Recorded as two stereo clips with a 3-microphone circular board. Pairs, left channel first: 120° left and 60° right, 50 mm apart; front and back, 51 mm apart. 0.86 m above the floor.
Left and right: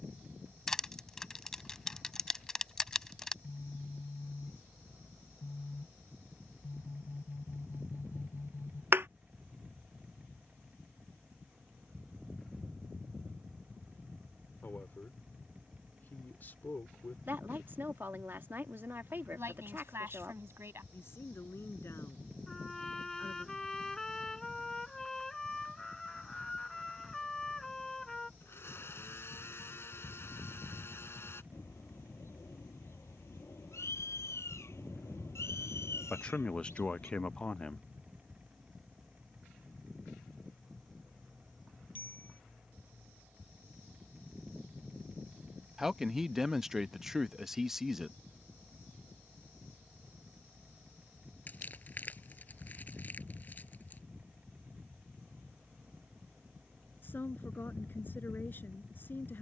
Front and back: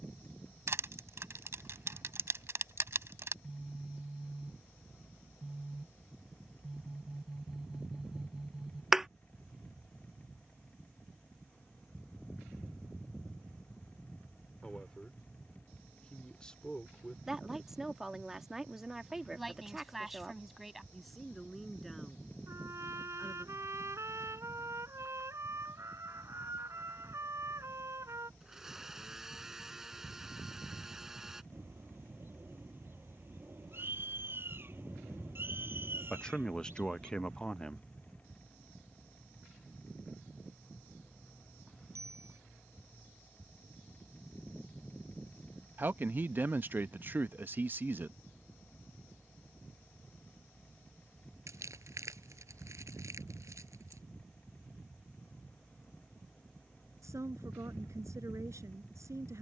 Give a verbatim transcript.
However, he spoke with... That light snow falling last night was in our favor, but the tracks flashed from his great... He seemed to lean down out of a... A tremulous joy came upon him. How can he demonstrate the truth as he sees it? Some forgotten consideration seemed to have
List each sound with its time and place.
0.7 s crushing: 165° right
3.4 s a phone buzzing: 105° left
8.9 s a thud: 95° right
14.6 s a man speaking: 75° left
17.3 s a woman speaking: 100° right
19.4 s a woman speaking: 90° right
20.9 s a woman speaking: 90° left
22.5 s a trumpet: 155° right
28.4 s a blender: 100° left
31.5 s a bird: 140° left
36.1 s a man speaking: 65° left
42.0 s a bicycle bell: 175° left
45.8 s a man speaking: 140° right
51.5 s crumpling: 175° left
57.0 s a woman speaking: 170° left